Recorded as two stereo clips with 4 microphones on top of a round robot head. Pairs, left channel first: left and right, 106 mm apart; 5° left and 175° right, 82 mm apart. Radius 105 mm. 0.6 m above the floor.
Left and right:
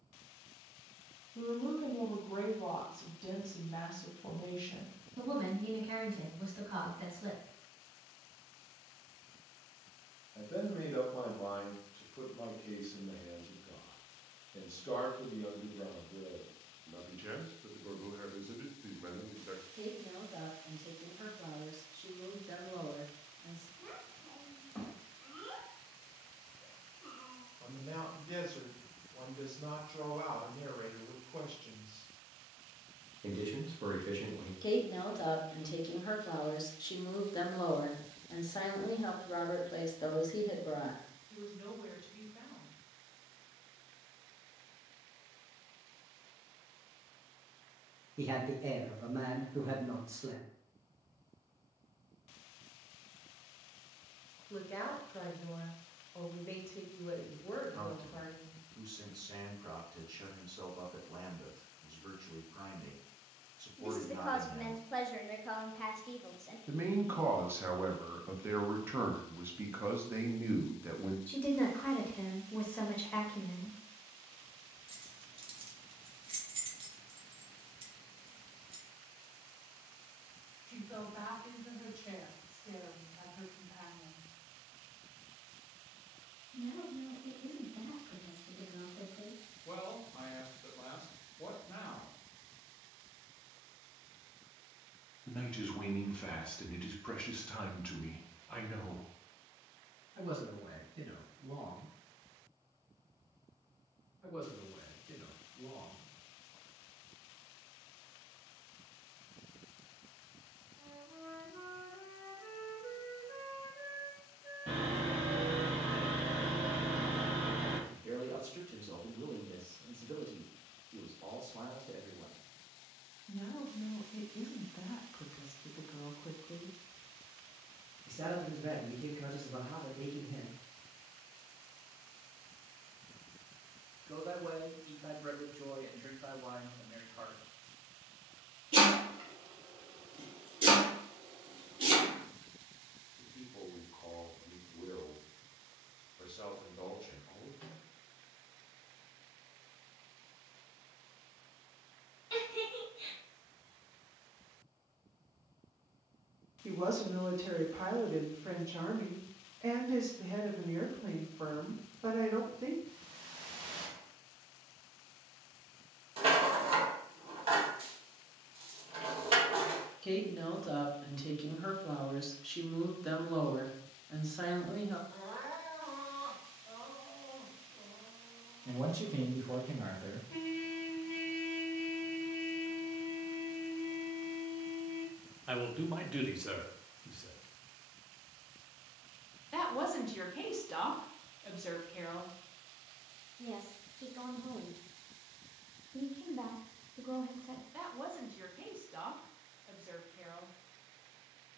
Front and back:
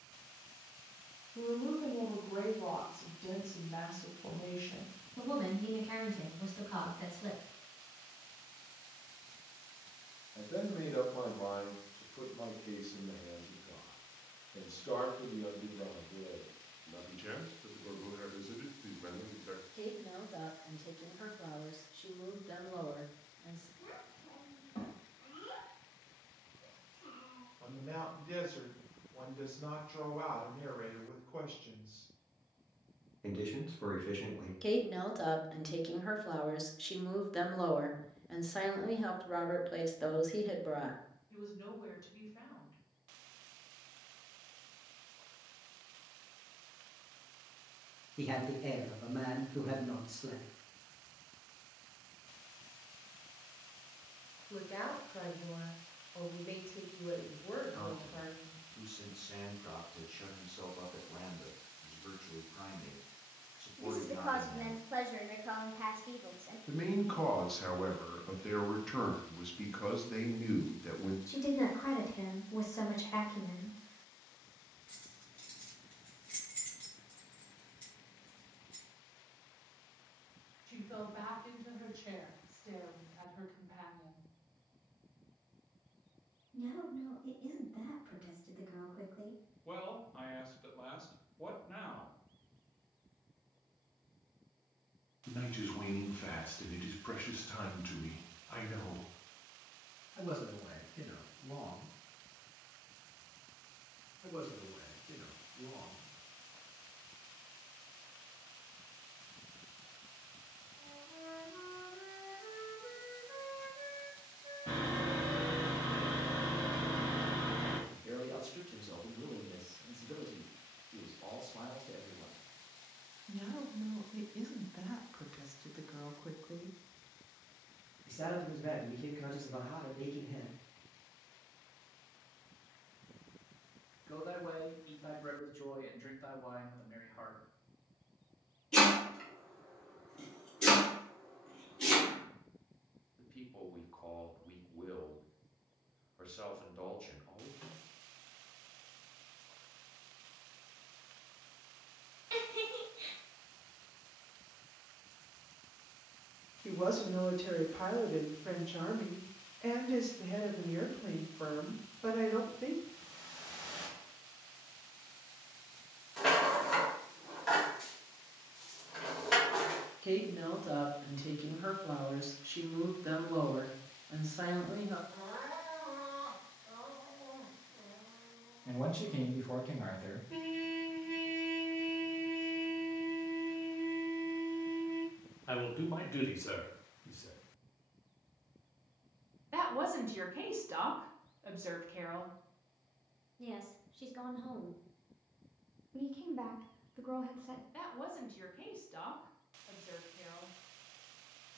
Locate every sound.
1.4 s a woman speaking: 50° left, 0.8 m
5.2 s a woman speaking: 80° right, 1.8 m
10.3 s a man speaking: 25° left, 0.8 m
16.9 s a man speaking: 110° right, 0.5 m
19.7 s a woman speaking: 70° right, 1.0 m
23.8 s a child speaking: 10° left, 0.8 m
27.6 s a man speaking: 110° right, 1.3 m
33.2 s a man speaking: 70° right, 0.7 m
34.6 s a woman speaking: 90° left, 0.7 m
41.3 s a woman speaking: 15° right, 1.3 m
48.2 s a man speaking: 85° right, 0.7 m
54.5 s a woman speaking: 45° left, 0.9 m
57.7 s a man speaking: 95° right, 0.8 m
63.8 s a woman speaking: 170° left, 0.6 m
66.7 s a man speaking: 75° right, 0.6 m
71.3 s a woman speaking: 20° left, 0.8 m
74.9 s keys jangling: 65° right, 0.6 m
80.7 s a woman speaking: 160° right, 1.4 m
86.5 s a woman speaking: 100° right, 1.3 m
89.7 s a man speaking: 75° left, 1.0 m
95.3 s a man speaking: 30° left, 0.6 m
100.2 s a man speaking: 75° right, 1.5 m
104.2 s a man speaking: 165° right, 1.5 m
110.8 s a flute: 70° right, 1.7 m
114.7 s sawing: 110° right, 1.0 m
117.9 s a man speaking: 100° right, 1.1 m
123.3 s a woman speaking: 110° left, 0.6 m
128.1 s a man speaking: 65° right, 0.8 m
134.1 s a man speaking: 35° right, 0.9 m
138.7 s chopping: 75° right, 0.9 m
143.2 s a man speaking: 80° left, 0.8 m
147.6 s a microwave: 40° left, 0.8 m
152.3 s a giggle: 140° left, 0.8 m
156.6 s a woman speaking: 80° right, 1.0 m
162.9 s a whoosh: 65° right, 0.5 m
166.2 s a rattle: 80° right, 0.7 m
170.0 s a woman speaking: 175° left, 0.8 m
175.1 s crying: 135° right, 1.3 m
178.7 s a man speaking: 65° right, 0.7 m
180.3 s a trumpet: 65° left, 1.3 m
185.5 s a man speaking: 15° right, 0.6 m
189.5 s a woman speaking: 175° left, 0.7 m
193.4 s a woman speaking: 95° right, 0.7 m
195.9 s a woman speaking: 135° right, 0.7 m
197.7 s a woman speaking: 40° right, 0.6 m